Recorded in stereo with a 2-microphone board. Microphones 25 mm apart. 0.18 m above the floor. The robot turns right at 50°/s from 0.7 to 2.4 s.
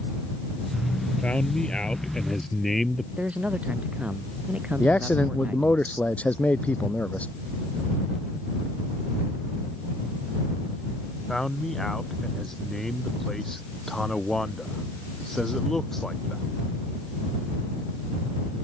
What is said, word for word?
found me out and has named the... There's another time to come. And it comes the accident with the motor sledge has made people nervous. Found me out and has named the place Tonawanda. Says it looks like that.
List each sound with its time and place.
1.2 s a man speaking: 110° left; by 3.1 s 170° left
3.2 s a man speaking: 55° right (ahead or behind)
4.8 s a man speaking: 70° left (ahead or behind)
11.3 s a man speaking: 10° left (ahead or behind)